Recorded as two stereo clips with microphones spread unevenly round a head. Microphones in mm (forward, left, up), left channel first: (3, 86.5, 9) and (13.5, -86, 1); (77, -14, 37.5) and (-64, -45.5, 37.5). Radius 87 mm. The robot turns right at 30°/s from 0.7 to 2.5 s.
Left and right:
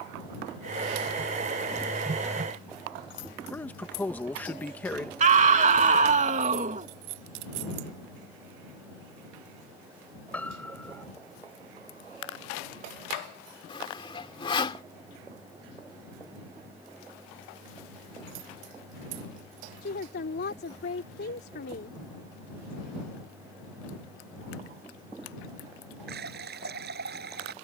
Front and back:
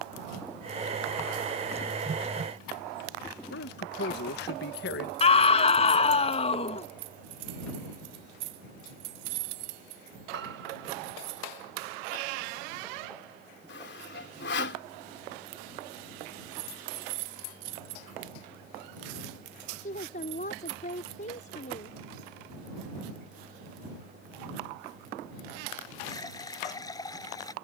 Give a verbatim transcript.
Bruno's proposal should be carried. Ow! She has done lots of brave things for me.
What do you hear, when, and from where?
3.5 s a man speaking: 15° left
5.2 s a scream: 35° right
10.3 s a piano: 175° left
13.7 s sawing: 35° left
19.8 s a woman speaking: 60° left
26.1 s a running tap: 55° right